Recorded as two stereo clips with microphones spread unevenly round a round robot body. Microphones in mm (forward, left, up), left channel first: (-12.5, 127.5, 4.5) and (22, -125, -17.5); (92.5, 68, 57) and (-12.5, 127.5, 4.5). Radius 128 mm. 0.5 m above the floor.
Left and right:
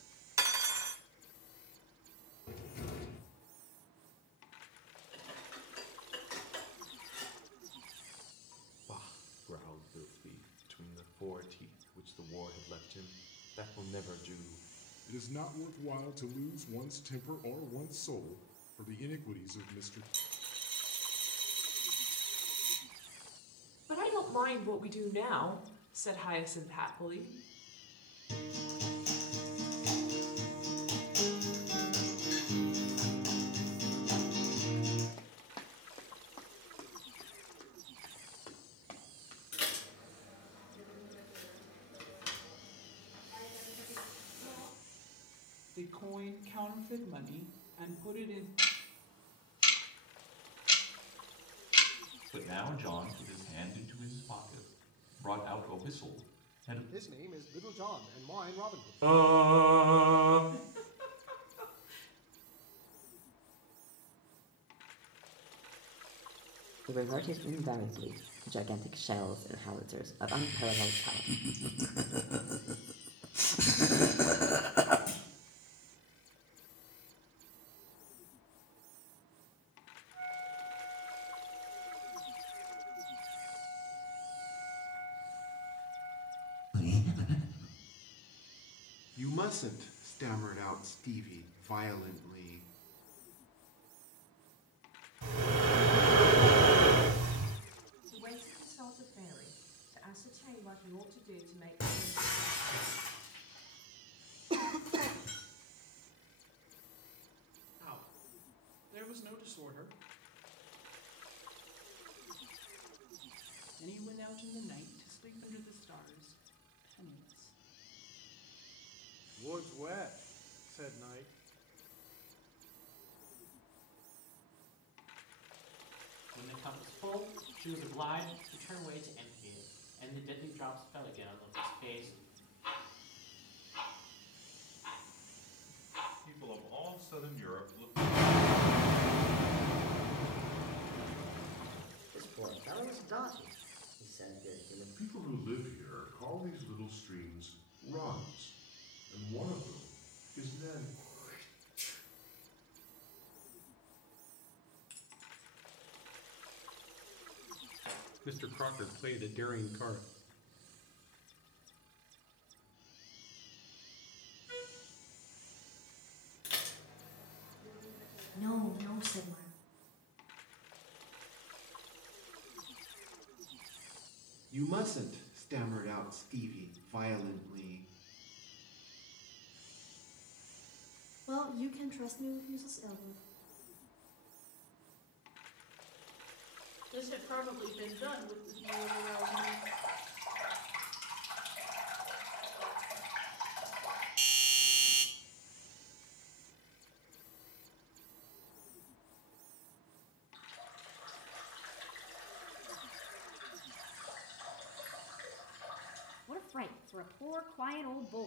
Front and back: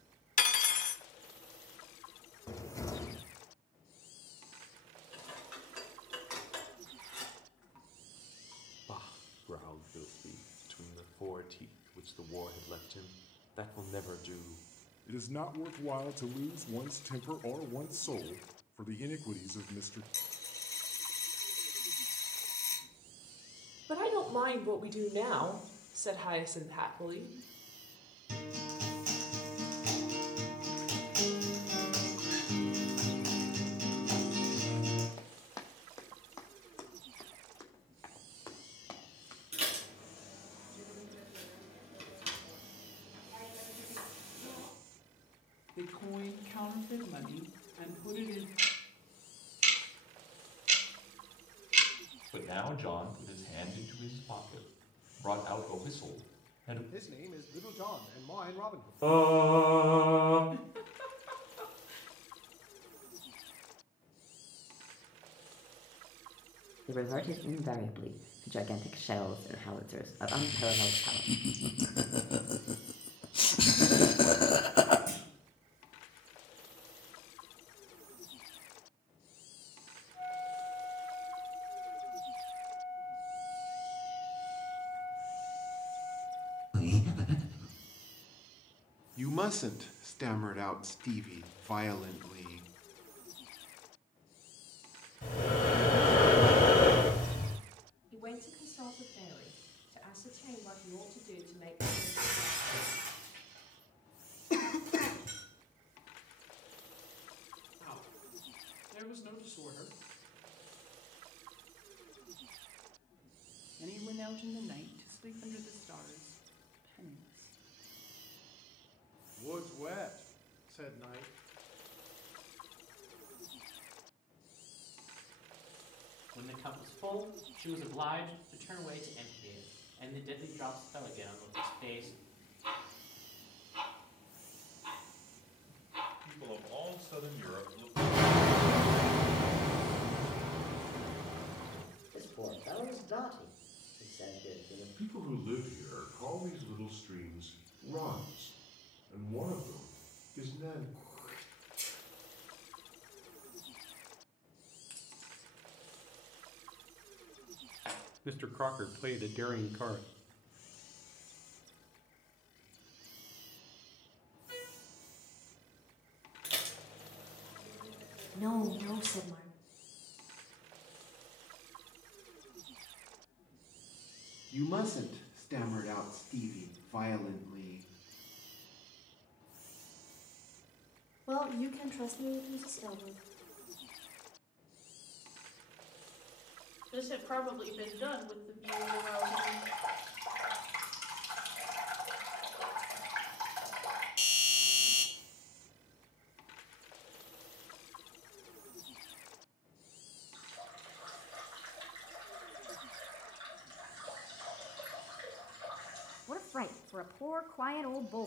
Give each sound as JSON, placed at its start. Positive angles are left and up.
{"t": 0.4, "sound": "cutlery clinking", "azimuth_deg": -5, "distance_m": 0.7}
{"t": 2.5, "sound": "a cupboard door", "azimuth_deg": 55, "distance_m": 0.6}
{"t": 5.1, "sound": "dishes clattering", "azimuth_deg": 65, "distance_m": 4.0}
{"t": 8.9, "sound": "a man speaking", "azimuth_deg": 30, "distance_m": 1.0}
{"t": 15.1, "sound": "a man speaking", "azimuth_deg": 70, "distance_m": 0.8}
{"t": 20.1, "sound": "a dropped coin", "azimuth_deg": -10, "distance_m": 0.7}
{"t": 23.9, "sound": "a woman speaking", "azimuth_deg": 115, "distance_m": 1.5}
{"t": 28.3, "sound": "a guitar", "azimuth_deg": 150, "distance_m": 4.0}
{"t": 35.2, "sound": "running footsteps", "azimuth_deg": 25, "distance_m": 1.4}
{"t": 39.5, "sound": "dishes clattering", "azimuth_deg": 120, "distance_m": 3.5}
{"t": 45.8, "sound": "a woman speaking", "azimuth_deg": -30, "distance_m": 1.3}
{"t": 48.6, "sound": "ticking", "azimuth_deg": 175, "distance_m": 1.1}
{"t": 52.3, "sound": "a man speaking", "azimuth_deg": 25, "distance_m": 2.5}
{"t": 56.9, "sound": "a man speaking", "azimuth_deg": -130, "distance_m": 0.7}
{"t": 59.0, "sound": "singing", "azimuth_deg": -105, "distance_m": 1.3}
{"t": 60.5, "sound": "a giggle", "azimuth_deg": 55, "distance_m": 3.0}
{"t": 66.9, "sound": "a man speaking", "azimuth_deg": -135, "distance_m": 0.7}
{"t": 70.3, "sound": "laughter", "azimuth_deg": 20, "distance_m": 0.7}
{"t": 75.1, "sound": "a clunk", "azimuth_deg": 150, "distance_m": 5.5}
{"t": 80.1, "sound": "a flute", "azimuth_deg": -125, "distance_m": 1.1}
{"t": 86.7, "sound": "breathing", "azimuth_deg": 65, "distance_m": 2.0}
{"t": 89.2, "sound": "a man speaking", "azimuth_deg": 90, "distance_m": 1.1}
{"t": 95.2, "sound": "breathing", "azimuth_deg": -80, "distance_m": 1.8}
{"t": 98.1, "sound": "a man speaking", "azimuth_deg": 25, "distance_m": 3.0}
{"t": 101.8, "sound": "breaking glass", "azimuth_deg": 145, "distance_m": 4.5}
{"t": 104.5, "sound": "a cough", "azimuth_deg": -20, "distance_m": 1.2}
{"t": 107.8, "sound": "a woman speaking", "azimuth_deg": -60, "distance_m": 1.6}
{"t": 113.8, "sound": "a woman speaking", "azimuth_deg": 120, "distance_m": 1.3}
{"t": 119.4, "sound": "a man speaking", "azimuth_deg": -150, "distance_m": 0.9}
{"t": 126.3, "sound": "a man speaking", "azimuth_deg": 95, "distance_m": 4.0}
{"t": 131.5, "sound": "ticking", "azimuth_deg": 110, "distance_m": 4.0}
{"t": 136.2, "sound": "a man speaking", "azimuth_deg": 115, "distance_m": 3.0}
{"t": 138.0, "sound": "an explosion", "azimuth_deg": 100, "distance_m": 4.0}
{"t": 142.1, "sound": "a man speaking", "azimuth_deg": -80, "distance_m": 1.7}
{"t": 145.0, "sound": "a man speaking", "azimuth_deg": 125, "distance_m": 5.0}
{"t": 150.9, "sound": "throat clearing", "azimuth_deg": 50, "distance_m": 4.0}
{"t": 154.9, "sound": "keys jangling", "azimuth_deg": 70, "distance_m": 3.0}
{"t": 158.2, "sound": "a man speaking", "azimuth_deg": 130, "distance_m": 1.0}
{"t": 164.5, "sound": "a trumpet", "azimuth_deg": 15, "distance_m": 2.5}
{"t": 166.4, "sound": "dishes clattering", "azimuth_deg": 120, "distance_m": 2.5}
{"t": 168.3, "sound": "a woman speaking", "azimuth_deg": 60, "distance_m": 4.0}
{"t": 174.5, "sound": "a man speaking", "azimuth_deg": -70, "distance_m": 1.5}
{"t": 181.3, "sound": "a woman speaking", "azimuth_deg": 55, "distance_m": 1.6}
{"t": 186.9, "sound": "a woman speaking", "azimuth_deg": 60, "distance_m": 3.0}
{"t": 188.6, "sound": "dripping", "azimuth_deg": 85, "distance_m": 5.5}
{"t": 194.2, "sound": "a doorbell", "azimuth_deg": -80, "distance_m": 1.7}
{"t": 200.3, "sound": "a running tap", "azimuth_deg": 100, "distance_m": 5.5}
{"t": 206.3, "sound": "a woman speaking", "azimuth_deg": 70, "distance_m": 0.6}